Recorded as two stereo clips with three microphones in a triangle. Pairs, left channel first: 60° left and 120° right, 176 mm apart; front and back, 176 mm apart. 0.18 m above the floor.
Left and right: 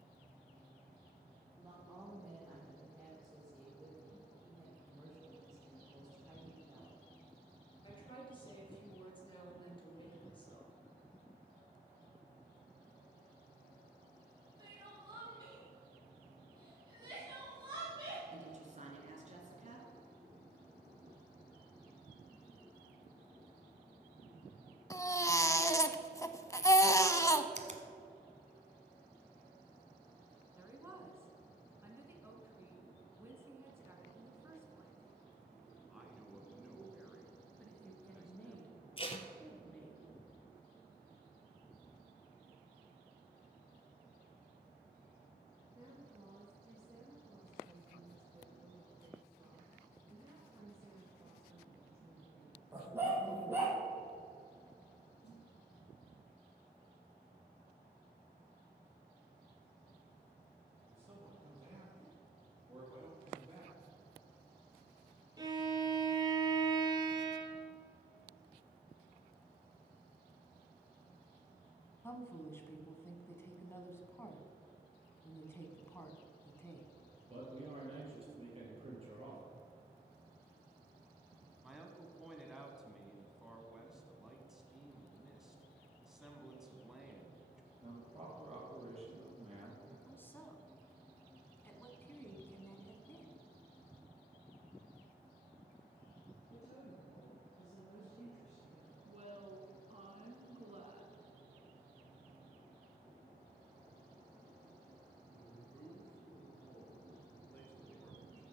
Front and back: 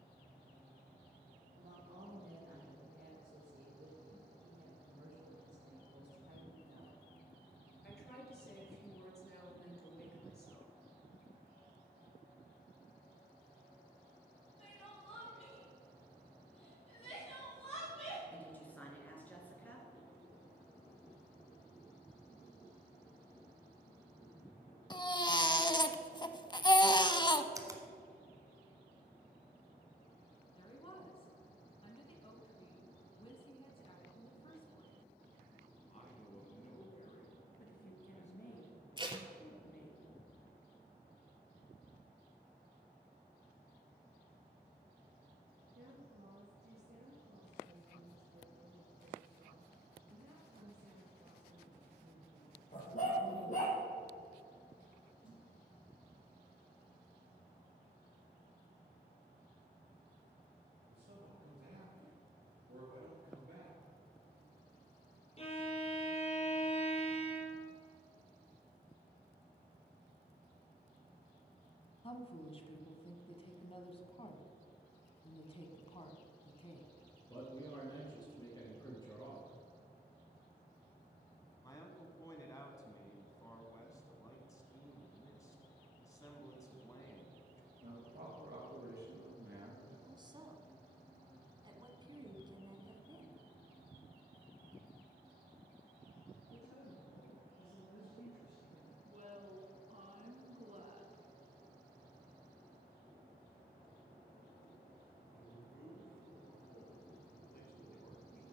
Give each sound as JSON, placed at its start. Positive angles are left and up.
{"t": 1.6, "sound": "a woman speaking", "azimuth_deg": 170, "distance_m": 3.5}
{"t": 7.8, "sound": "a woman speaking", "azimuth_deg": 0, "distance_m": 3.5}
{"t": 14.6, "sound": "crying", "azimuth_deg": -50, "distance_m": 4.5}
{"t": 18.3, "sound": "a woman speaking", "azimuth_deg": -80, "distance_m": 2.5}
{"t": 24.9, "sound": "a baby crying", "azimuth_deg": 10, "distance_m": 0.6}
{"t": 27.6, "sound": "a finger snap", "azimuth_deg": -120, "distance_m": 1.1}
{"t": 30.6, "sound": "a woman speaking", "azimuth_deg": -45, "distance_m": 1.8}
{"t": 35.9, "sound": "a man speaking", "azimuth_deg": -35, "distance_m": 2.0}
{"t": 37.6, "sound": "a woman speaking", "azimuth_deg": -20, "distance_m": 2.5}
{"t": 39.0, "sound": "tape being pulled", "azimuth_deg": 115, "distance_m": 1.0}
{"t": 45.8, "sound": "a woman speaking", "azimuth_deg": 175, "distance_m": 3.0}
{"t": 52.7, "sound": "a dog barking", "azimuth_deg": -40, "distance_m": 2.5}
{"t": 55.2, "sound": "a snare drum", "azimuth_deg": 60, "distance_m": 2.0}
{"t": 60.9, "sound": "a man speaking", "azimuth_deg": 180, "distance_m": 3.5}
{"t": 65.4, "sound": "a violin", "azimuth_deg": -50, "distance_m": 1.4}
{"t": 72.0, "sound": "a woman speaking", "azimuth_deg": -5, "distance_m": 1.2}
{"t": 77.3, "sound": "a man speaking", "azimuth_deg": -65, "distance_m": 3.5}
{"t": 81.6, "sound": "a man speaking", "azimuth_deg": -35, "distance_m": 1.2}
{"t": 87.8, "sound": "a man speaking", "azimuth_deg": -170, "distance_m": 3.5}
{"t": 90.1, "sound": "a woman speaking", "azimuth_deg": 130, "distance_m": 1.2}
{"t": 96.5, "sound": "a woman speaking", "azimuth_deg": 10, "distance_m": 4.0}
{"t": 99.0, "sound": "a woman speaking", "azimuth_deg": -155, "distance_m": 1.7}
{"t": 105.3, "sound": "a man speaking", "azimuth_deg": -15, "distance_m": 2.5}